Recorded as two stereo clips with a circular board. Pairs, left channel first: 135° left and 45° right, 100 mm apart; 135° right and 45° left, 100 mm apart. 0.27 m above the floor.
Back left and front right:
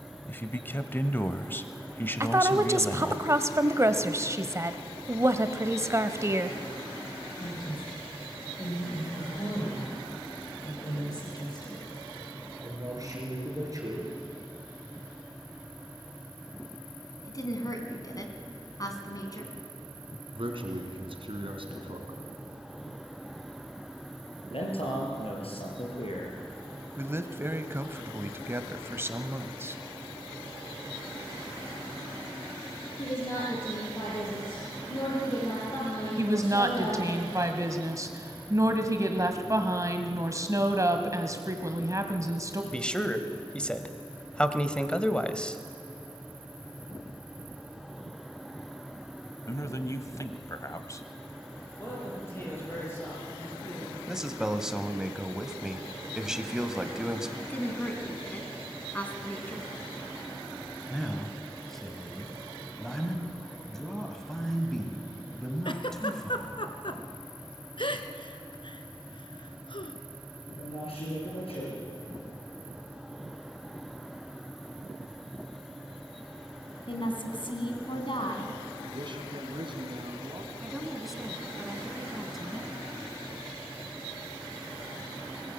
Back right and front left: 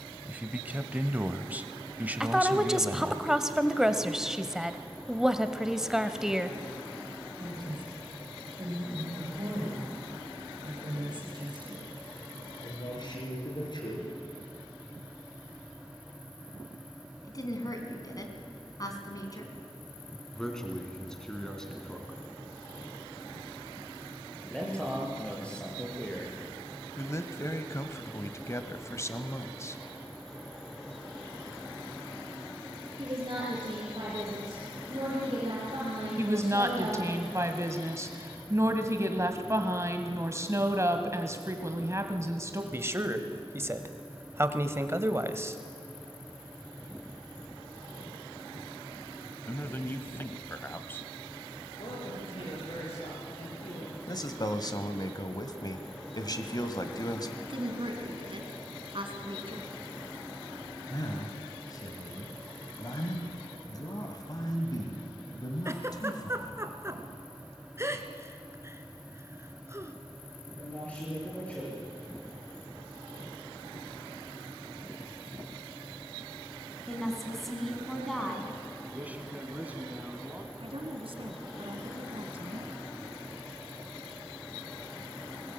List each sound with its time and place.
0.3 s a man speaking: 95° left, 0.9 m
2.2 s a woman speaking: 35° right, 1.0 m
7.4 s a woman speaking: 90° left, 7 m
12.6 s a man speaking: 95° right, 4.5 m
17.2 s a woman speaking: straight behind, 2.5 m
20.3 s a man speaking: 50° right, 2.5 m
24.5 s a man speaking: 145° left, 5 m
27.0 s a man speaking: 95° right, 1.1 m
33.0 s a woman speaking: 95° left, 5 m
36.2 s a woman speaking: 5° right, 1.4 m
42.7 s a man speaking: 65° left, 1.1 m
49.5 s a man speaking: 170° left, 1.1 m
51.8 s a man speaking: 160° right, 8 m
54.1 s a man speaking: 125° right, 1.2 m
57.4 s a woman speaking: 65° left, 2.5 m
60.9 s a man speaking: 140° right, 1.9 m
65.7 s a giggle: 105° left, 1.2 m
70.5 s a man speaking: 150° left, 5 m
76.9 s a woman speaking: 135° left, 2.5 m
78.8 s a man speaking: 25° right, 2.5 m
80.6 s a woman speaking: 45° left, 2.5 m